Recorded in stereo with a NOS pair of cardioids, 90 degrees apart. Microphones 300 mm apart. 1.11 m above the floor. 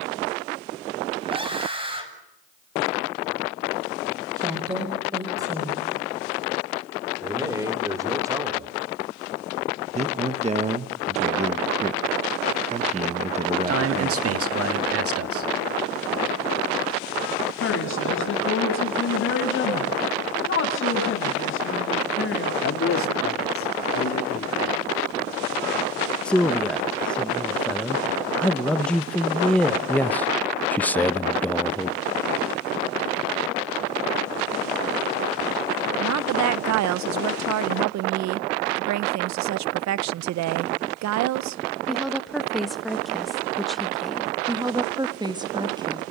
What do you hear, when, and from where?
1.2 s a scream: 20° right, 8 m
4.4 s a woman speaking: 10° right, 6 m
7.2 s a man speaking: 10° right, 4 m
9.9 s a man speaking: 25° right, 1.3 m
13.7 s a man speaking: 50° right, 1.9 m
17.6 s a woman speaking: 40° left, 8.5 m
22.6 s a man speaking: 45° left, 3 m
26.2 s a man speaking: 5° left, 0.9 m
29.9 s a man speaking: 5° left, 0.6 m
36.0 s a woman speaking: 70° right, 0.7 m
41.9 s a woman speaking: straight ahead, 1.0 m
44.5 s a woman speaking: 15° right, 1.9 m